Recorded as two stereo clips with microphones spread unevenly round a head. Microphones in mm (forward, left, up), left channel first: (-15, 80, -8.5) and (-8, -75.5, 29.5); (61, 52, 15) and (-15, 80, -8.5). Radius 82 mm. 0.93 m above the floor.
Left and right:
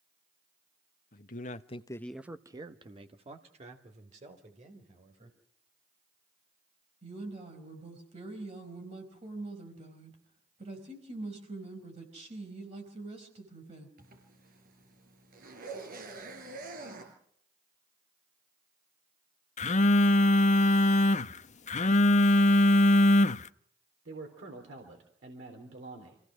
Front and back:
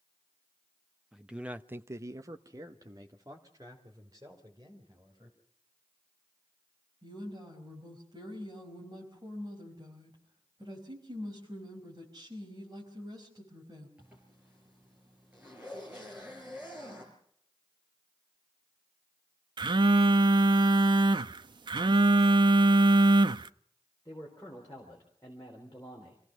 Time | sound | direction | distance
1.1 | a man speaking | 85° left | 1.3 m
7.0 | a woman speaking | 135° right | 4.5 m
14.0 | a zipper | 115° right | 5 m
19.6 | a phone buzzing | 135° left | 0.6 m
24.1 | a man speaking | 90° right | 4 m